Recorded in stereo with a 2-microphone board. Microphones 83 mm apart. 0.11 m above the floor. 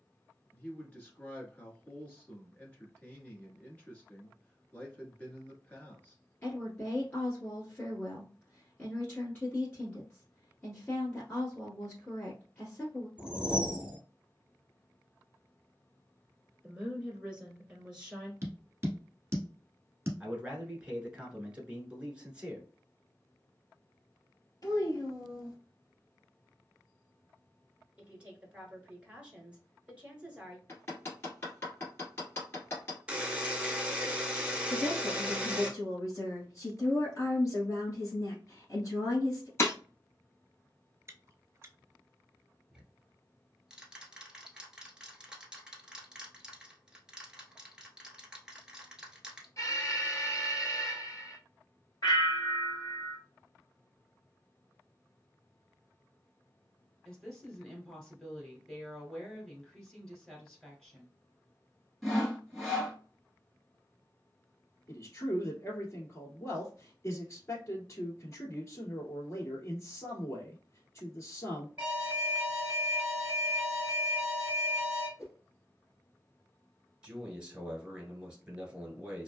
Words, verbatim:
He would describe how wholesome, entertaining, and interesting life had been in the past. Edward bade Oswald farewell, and returned to the attendants, and found that Oswald was correct, as supper The moon had risen and was shining. I would rather be paid the compliment of being believed sincere. If you take the proper precautions, the chances are... Forgetful of the habitual reserve, she threw her arms around his neck, and drawing his... As this is an impossibility, they are aware of increasing dissatisfaction. It is true that everything called wealth is expected to contribute sooner or later in some way to the sum. Julius, however, in the most benevolent way,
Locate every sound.
0.5 s a man speaking: 15° left (ahead or behind), 1.1 m
6.4 s a woman speaking: 25° left (ahead or behind), 1.4 m
13.2 s a whoosh: 10° right (ahead or behind), 0.9 m
16.6 s a woman speaking: centre (ahead or behind), 1.2 m
18.4 s tapping: 30° right (ahead or behind), 1.2 m
20.2 s a man speaking: 15° right (ahead or behind), 1.1 m
24.6 s a child speaking: 45° left (ahead or behind), 1.6 m
28.0 s a woman speaking: 15° right (ahead or behind), 1.3 m
30.7 s hammering: 30° left (ahead or behind), 1.8 m
33.1 s a buzzer: 15° right (ahead or behind), 0.9 m
34.7 s a woman speaking: 40° left (ahead or behind), 1.8 m
39.6 s breaking glass: 35° left (ahead or behind), 0.9 m
41.1 s chewing: 35° right (ahead or behind), 0.5 m
42.7 s ticking: 10° right (ahead or behind), 1.0 m
49.6 s an alarm: 40° left (ahead or behind), 1.2 m
52.0 s a bell: 55° left (ahead or behind), 1.1 m
57.0 s a woman speaking: centre (ahead or behind), 1.3 m
62.0 s sawing: centre (ahead or behind), 1.8 m
64.9 s a man speaking: 40° left (ahead or behind), 1.9 m
71.8 s an alarm: 15° right (ahead or behind), 1.4 m
75.2 s a whoosh: 35° left (ahead or behind), 1.1 m
77.0 s a man speaking: 10° right (ahead or behind), 1.4 m